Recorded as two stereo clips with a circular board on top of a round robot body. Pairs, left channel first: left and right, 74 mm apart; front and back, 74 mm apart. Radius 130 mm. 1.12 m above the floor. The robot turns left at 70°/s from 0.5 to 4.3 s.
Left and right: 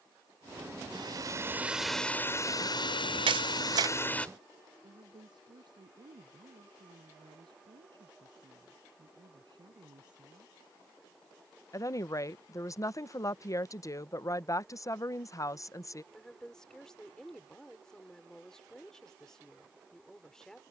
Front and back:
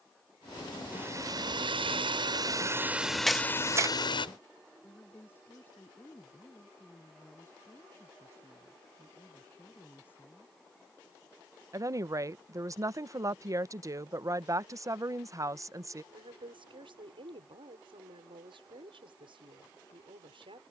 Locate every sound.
0.9 s a hair dryer: 110° right; by 4.3 s 15° left
3.3 s a camera shutter: 90° right; by 4.0 s 135° right
4.8 s a woman speaking: 65° right
11.7 s a woman speaking: 135° left
16.1 s a woman speaking: 175° left